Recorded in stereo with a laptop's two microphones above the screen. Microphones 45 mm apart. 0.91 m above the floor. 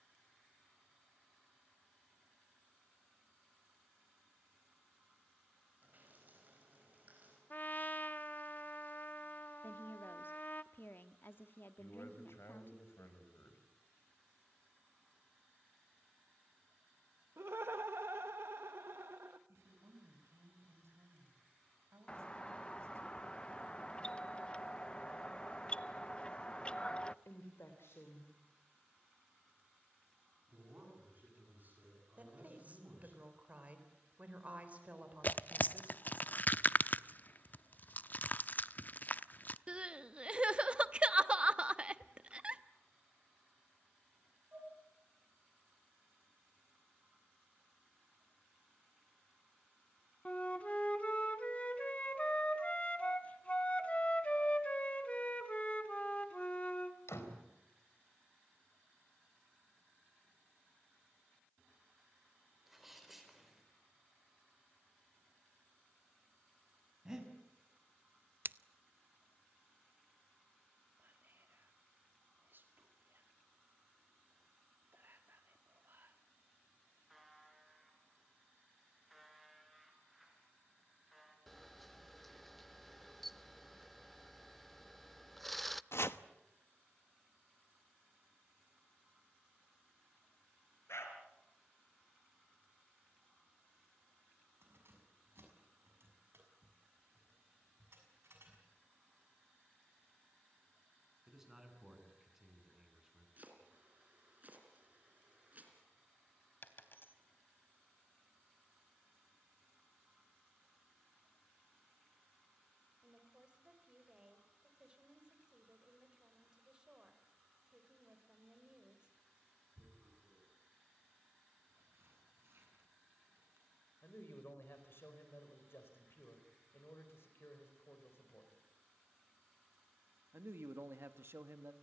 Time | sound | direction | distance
5.8 | dripping | 40° right (ahead or behind) | 6 m
7.5 | a trumpet | 45° left (ahead or behind) | 0.8 m
9.6 | a woman speaking | 50° left (ahead or behind) | 1.4 m
11.8 | a man speaking | 70° left (ahead or behind) | 5 m
17.4 | laughter | 65° right (ahead or behind) | 0.8 m
19.5 | a woman speaking | 70° right (ahead or behind) | 5.5 m
22.1 | a doorbell | 25° left (ahead or behind) | 0.6 m
27.2 | a woman speaking | 75° left (ahead or behind) | 3 m
30.5 | a man speaking | 45° right (ahead or behind) | 9.5 m
32.2 | a woman speaking | 35° right (ahead or behind) | 3.5 m
35.2 | tearing paper | 45° left (ahead or behind) | 0.7 m
39.7 | crying | 25° right (ahead or behind) | 0.9 m
44.5 | dishes clattering | 40° right (ahead or behind) | 6.5 m
50.2 | a flute | 30° left (ahead or behind) | 1.6 m
57.1 | a door slam | 85° left | 4 m
62.7 | a sneeze | 5° right (ahead or behind) | 4 m
67.0 | breathing | 15° right (ahead or behind) | 5 m
68.5 | scissors | 55° right (ahead or behind) | 0.6 m
71.0 | whispering | 50° right (ahead or behind) | 2.5 m
77.1 | a buzzer | centre (ahead or behind) | 5.5 m
81.5 | a camera shutter | 5° left (ahead or behind) | 0.5 m
85.9 | chopping | 70° left (ahead or behind) | 1.0 m
90.9 | a dog barking | 80° left | 3.5 m
94.6 | keys jangling | 65° right (ahead or behind) | 6 m
101.3 | a man speaking | 10° right (ahead or behind) | 8.5 m
103.4 | chopping | 40° right (ahead or behind) | 3.5 m
106.6 | a dropped coin | 50° left (ahead or behind) | 3 m
113.0 | a woman speaking | 20° right (ahead or behind) | 4.5 m
119.8 | tearing paper | 60° right (ahead or behind) | 7.5 m
124.0 | a man speaking | 60° left (ahead or behind) | 4 m
130.3 | a man speaking | 65° right (ahead or behind) | 1.8 m